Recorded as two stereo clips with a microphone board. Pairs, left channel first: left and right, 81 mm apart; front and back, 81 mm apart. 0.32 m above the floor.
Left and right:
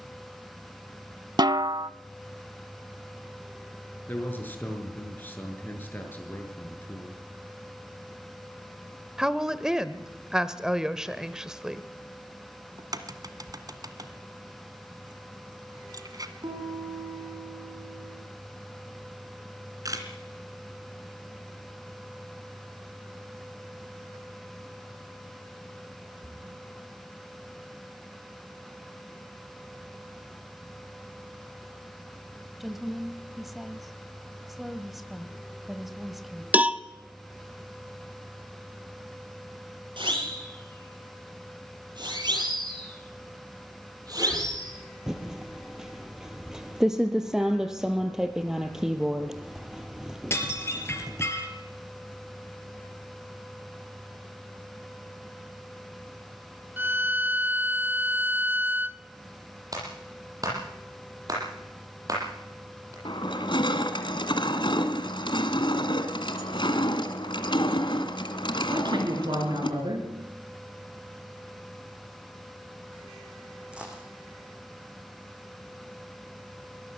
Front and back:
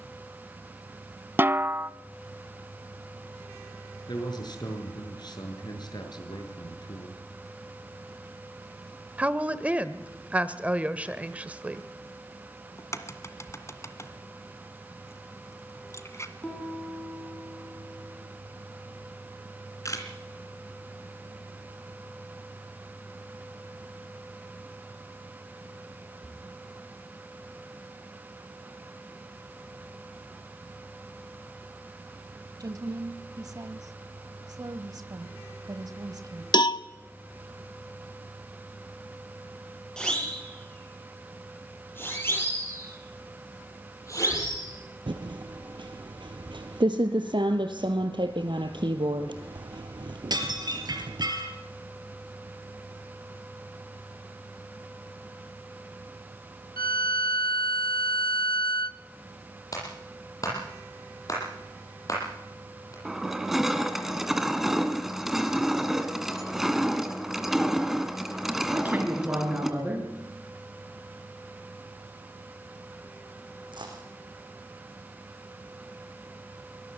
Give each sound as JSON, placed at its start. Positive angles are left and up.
{"t": 1.4, "sound": "a snare drum", "azimuth_deg": -120, "distance_m": 0.7}
{"t": 4.1, "sound": "a man speaking", "azimuth_deg": 25, "distance_m": 5.5}
{"t": 9.2, "sound": "a woman speaking", "azimuth_deg": -155, "distance_m": 1.0}
{"t": 12.8, "sound": "a crack", "azimuth_deg": -55, "distance_m": 1.6}
{"t": 16.4, "sound": "a piano", "azimuth_deg": -75, "distance_m": 4.0}
{"t": 19.9, "sound": "a camera shutter", "azimuth_deg": -45, "distance_m": 3.5}
{"t": 26.2, "sound": "a splash", "azimuth_deg": -80, "distance_m": 4.0}
{"t": 32.6, "sound": "a woman speaking", "azimuth_deg": -175, "distance_m": 1.4}
{"t": 36.5, "sound": "a cowbell", "azimuth_deg": -20, "distance_m": 0.8}
{"t": 40.0, "sound": "a siren", "azimuth_deg": -80, "distance_m": 9.5}
{"t": 45.1, "sound": "typing on a keyboard", "azimuth_deg": -175, "distance_m": 2.0}
{"t": 50.3, "sound": "dishes clattering", "azimuth_deg": 150, "distance_m": 5.0}
{"t": 56.8, "sound": "a violin", "azimuth_deg": -20, "distance_m": 0.5}
{"t": 59.7, "sound": "a clap", "azimuth_deg": -45, "distance_m": 8.5}
{"t": 63.0, "sound": "crushing", "azimuth_deg": 90, "distance_m": 2.0}
{"t": 68.7, "sound": "a man speaking", "azimuth_deg": -115, "distance_m": 5.5}
{"t": 73.7, "sound": "a dropped coin", "azimuth_deg": -165, "distance_m": 6.0}